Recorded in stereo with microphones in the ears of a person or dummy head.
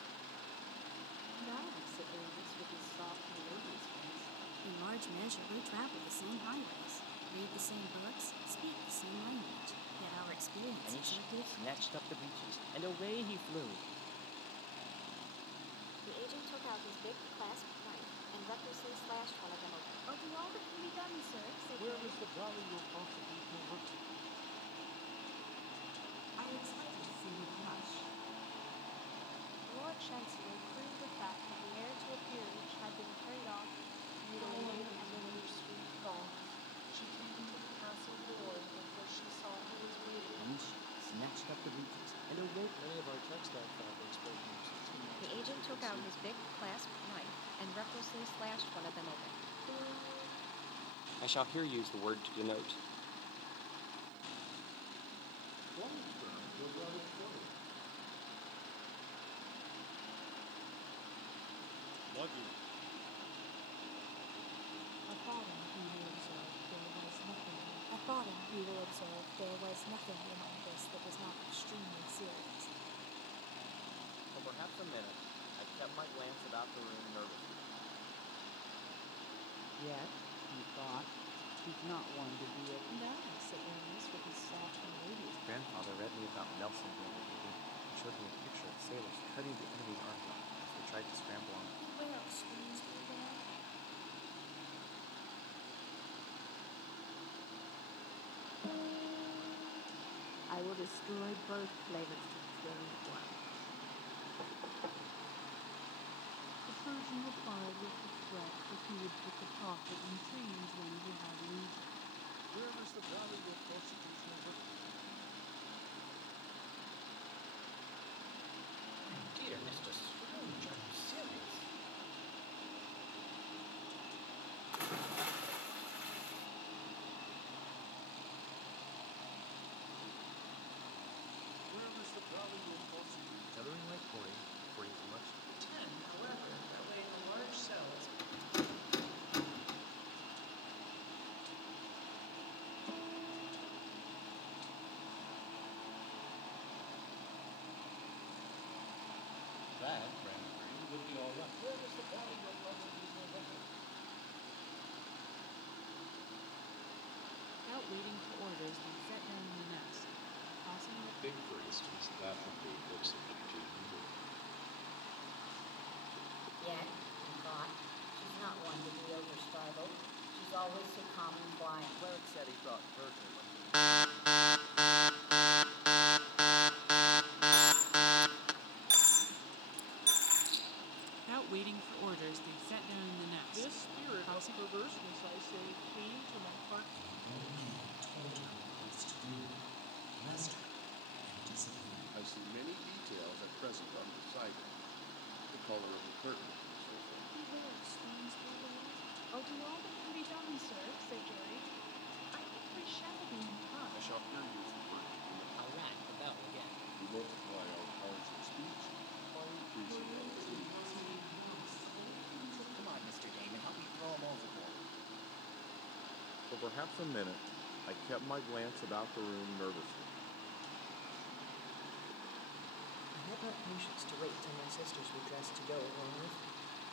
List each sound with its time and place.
1.4 s a woman speaking: 25° right (ahead or behind), 3 m
4.6 s a woman speaking: 85° right, 1.2 m
10.8 s a man speaking: 10° left (ahead or behind), 0.7 m
16.1 s a woman speaking: 30° left (ahead or behind), 2 m
20.1 s a woman speaking: 10° right (ahead or behind), 1.3 m
21.8 s a man speaking: 15° right (ahead or behind), 0.8 m
26.4 s a woman speaking: 30° right (ahead or behind), 9 m
29.7 s a woman speaking: centre (ahead or behind), 1.7 m
34.4 s a woman speaking: 20° right (ahead or behind), 5.5 m
40.4 s a man speaking: 70° right (ahead or behind), 0.8 m
42.8 s a man speaking: 25° left (ahead or behind), 0.8 m
45.2 s a woman speaking: 10° left (ahead or behind), 0.8 m
49.7 s a piano: 85° right, 3.5 m
51.2 s a man speaking: 30° left (ahead or behind), 0.7 m
55.8 s a man speaking: 25° right (ahead or behind), 4 m
62.1 s a man speaking: 35° right (ahead or behind), 0.7 m
65.1 s a woman speaking: 25° right (ahead or behind), 1.6 m
67.9 s a woman speaking: 30° right (ahead or behind), 0.7 m
74.3 s a man speaking: 35° left (ahead or behind), 0.7 m
79.8 s a woman speaking: 20° left (ahead or behind), 0.9 m
82.9 s a woman speaking: 30° right (ahead or behind), 0.5 m
85.5 s a man speaking: 10° right (ahead or behind), 0.7 m
91.8 s a woman speaking: 30° left (ahead or behind), 2.5 m
98.6 s a guitar: 20° right (ahead or behind), 9.5 m
100.5 s a woman speaking: 15° left (ahead or behind), 0.8 m
104.4 s knocking: 35° right (ahead or behind), 2 m
106.7 s a woman speaking: 20° left (ahead or behind), 0.7 m
112.5 s a man speaking: 65° right (ahead or behind), 0.7 m
119.0 s a man speaking: 10° right (ahead or behind), 5 m
124.7 s a splash: 10° right (ahead or behind), 2 m
131.7 s a man speaking: 75° right (ahead or behind), 1.9 m
133.5 s a man speaking: 15° right (ahead or behind), 0.9 m
135.5 s a woman speaking: 85° right, 6 m
138.2 s a rattle: 20° left (ahead or behind), 2.5 m
142.9 s a guitar: 5° right (ahead or behind), 2 m
149.7 s a man speaking: 25° left (ahead or behind), 1.8 m
151.6 s a man speaking: 25° right (ahead or behind), 4.5 m
157.6 s a woman speaking: 20° right (ahead or behind), 0.6 m
161.2 s a man speaking: 10° right (ahead or behind), 3 m
166.6 s a woman speaking: 10° left (ahead or behind), 5.5 m
172.0 s a man speaking: 20° left (ahead or behind), 0.6 m
173.7 s an alarm: 5° right (ahead or behind), 1.3 m
177.5 s a dropped coin: 20° right (ahead or behind), 1.7 m
181.2 s a woman speaking: 85° right, 0.5 m
183.5 s a woman speaking: 40° right (ahead or behind), 1.2 m
186.9 s a woman speaking: 85° right, 8 m
192.1 s a man speaking: 55° right (ahead or behind), 1.6 m
197.3 s a woman speaking: 60° right (ahead or behind), 1.7 m
199.3 s a woman speaking: 5° right (ahead or behind), 1.8 m
203.9 s a man speaking: 40° right (ahead or behind), 1.7 m
205.6 s a man speaking: 35° right (ahead or behind), 1.2 m
207.0 s a man speaking: 25° left (ahead or behind), 1.1 m
209.9 s a woman speaking: 85° right, 5 m
212.8 s a man speaking: 40° right (ahead or behind), 2.5 m
216.5 s a man speaking: 15° left (ahead or behind), 0.5 m
223.1 s a man speaking: 30° left (ahead or behind), 2 m